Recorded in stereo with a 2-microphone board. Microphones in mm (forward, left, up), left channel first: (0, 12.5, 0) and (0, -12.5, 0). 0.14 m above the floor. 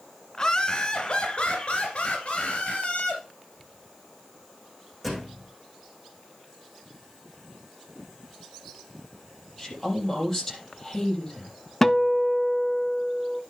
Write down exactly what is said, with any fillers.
She almost hated him.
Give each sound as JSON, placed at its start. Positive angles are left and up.
{"t": 0.3, "sound": "laughter", "side_deg": 30, "distance_m": 1.4}
{"t": 5.0, "sound": "a thud", "side_deg": 0, "distance_m": 4.5}
{"t": 9.6, "sound": "a woman speaking", "side_deg": 15, "distance_m": 5.0}
{"t": 11.8, "sound": "a guitar", "side_deg": 15, "distance_m": 0.6}